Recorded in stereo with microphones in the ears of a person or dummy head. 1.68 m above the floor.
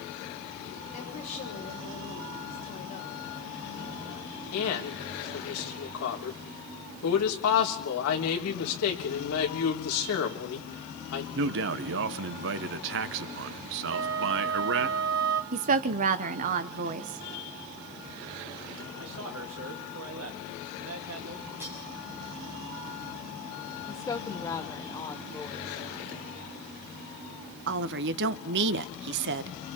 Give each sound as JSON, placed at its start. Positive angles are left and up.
{"t": 0.9, "sound": "a woman speaking", "side_deg": 40, "distance_m": 7.5}
{"t": 4.5, "sound": "a woman speaking", "side_deg": 80, "distance_m": 3.5}
{"t": 11.3, "sound": "a man speaking", "side_deg": -60, "distance_m": 0.9}
{"t": 13.9, "sound": "a flute", "side_deg": -65, "distance_m": 0.8}
{"t": 15.5, "sound": "a woman speaking", "side_deg": -35, "distance_m": 0.7}
{"t": 19.0, "sound": "a man speaking", "side_deg": -75, "distance_m": 2.0}
{"t": 21.6, "sound": "cutlery clinking", "side_deg": -15, "distance_m": 5.0}
{"t": 23.9, "sound": "a woman speaking", "side_deg": 20, "distance_m": 0.9}
{"t": 27.7, "sound": "a woman speaking", "side_deg": -60, "distance_m": 1.1}